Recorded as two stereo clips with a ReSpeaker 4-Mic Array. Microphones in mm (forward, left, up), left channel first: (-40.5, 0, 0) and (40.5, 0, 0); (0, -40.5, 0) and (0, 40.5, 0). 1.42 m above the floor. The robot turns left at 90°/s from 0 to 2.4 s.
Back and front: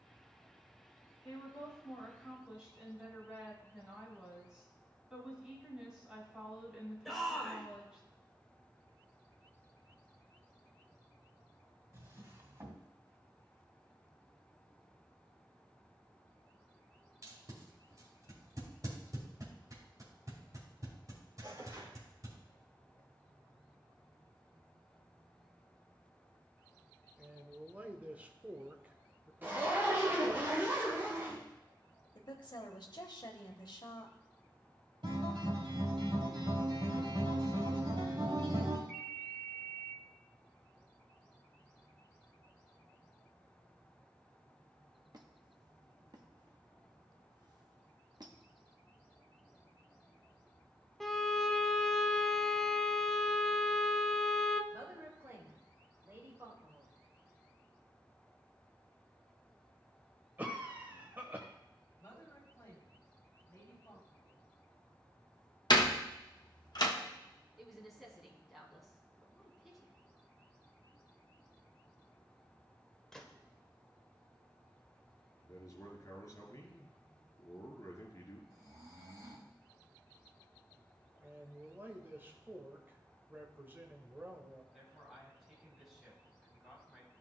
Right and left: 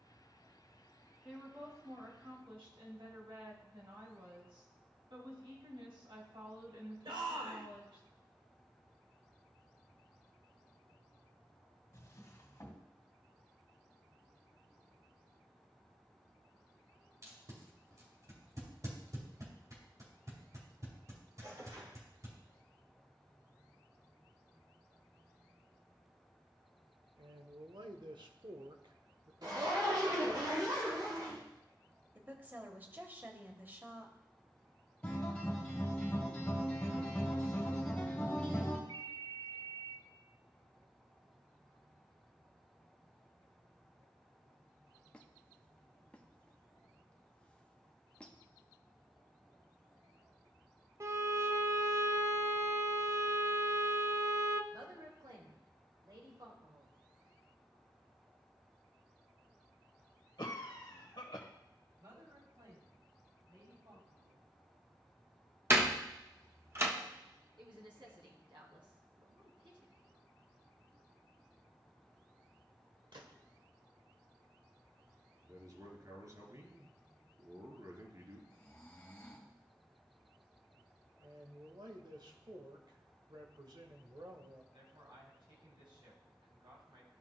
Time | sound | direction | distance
1.2 | a woman speaking | 175° right | 3.5 m
7.0 | a shout | 90° left | 2 m
11.9 | a drawer | 45° right | 2.5 m
17.2 | tape being pulled | 45° left | 3 m
21.4 | tearing paper | 45° left | 3.5 m
27.2 | a man speaking | 70° left | 0.8 m
29.4 | a zipper | 65° left | 3 m
32.1 | a woman speaking | 155° left | 1.3 m
35.0 | a guitar | 10° right | 3 m
38.9 | a ringtone | 65° right | 1.4 m
45.1 | a squeak | 15° right | 0.9 m
51.0 | a violin | 95° left | 0.5 m
54.7 | a woman speaking | 55° left | 2.5 m
60.4 | a cough | 65° right | 1.1 m
62.0 | a woman speaking | 120° left | 3 m
65.7 | a door slam | 145° left | 1.1 m
67.6 | a woman speaking | 90° left | 2.5 m
73.1 | a gunshot | 95° left | 1.0 m
75.4 | a man speaking | 130° left | 3.5 m
78.5 | snoring | 15° right | 2.5 m
81.2 | a man speaking | 65° left | 1.4 m
84.7 | a man speaking | 85° left | 3.5 m